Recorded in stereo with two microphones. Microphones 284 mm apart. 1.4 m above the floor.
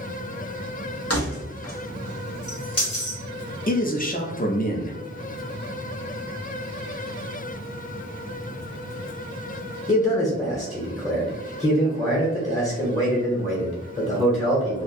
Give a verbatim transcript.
It is a shop for men. He had done his best, he declared. He had inquired at the desk and waited and waited, but the hotel people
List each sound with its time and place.
1.1 s keys jangling: 55° left (ahead or behind), 1.1 m
3.7 s a man speaking: 30° left (ahead or behind), 0.7 m
9.9 s a man speaking: 15° left (ahead or behind), 1.1 m